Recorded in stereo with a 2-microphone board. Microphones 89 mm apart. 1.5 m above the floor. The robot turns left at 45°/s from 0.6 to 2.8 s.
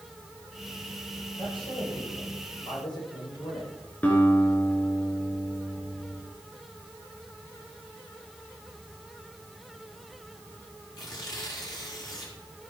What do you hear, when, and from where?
1.4 s a man speaking: 125° left, 7.5 m; by 3.7 s 60° left, 7.5 m
4.0 s a guitar: 20° left (ahead or behind), 3 m
11.0 s tearing paper: 50° left (ahead or behind), 3.5 m